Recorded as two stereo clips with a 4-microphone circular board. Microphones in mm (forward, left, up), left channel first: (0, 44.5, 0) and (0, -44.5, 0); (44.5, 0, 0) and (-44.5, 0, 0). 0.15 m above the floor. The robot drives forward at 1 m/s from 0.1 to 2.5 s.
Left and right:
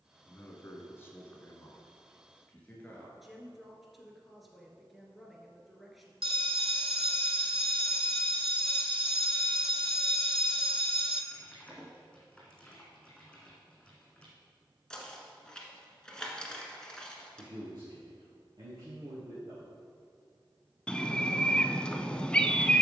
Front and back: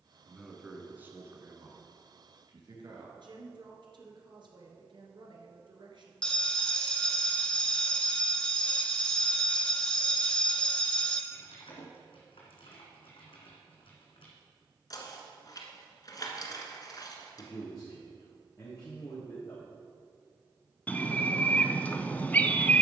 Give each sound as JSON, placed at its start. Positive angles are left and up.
{"t": 0.3, "sound": "a man speaking", "azimuth_deg": 80, "distance_m": 1.6}
{"t": 3.1, "sound": "a woman speaking", "azimuth_deg": -175, "distance_m": 2.0}
{"t": 6.2, "sound": "a bell", "azimuth_deg": -80, "distance_m": 0.8}
{"t": 11.3, "sound": "typing on a keyboard", "azimuth_deg": 10, "distance_m": 3.0}
{"t": 14.9, "sound": "knocking", "azimuth_deg": 15, "distance_m": 1.5}
{"t": 17.4, "sound": "a man speaking", "azimuth_deg": -45, "distance_m": 4.0}
{"t": 20.9, "sound": "a bird", "azimuth_deg": 35, "distance_m": 0.6}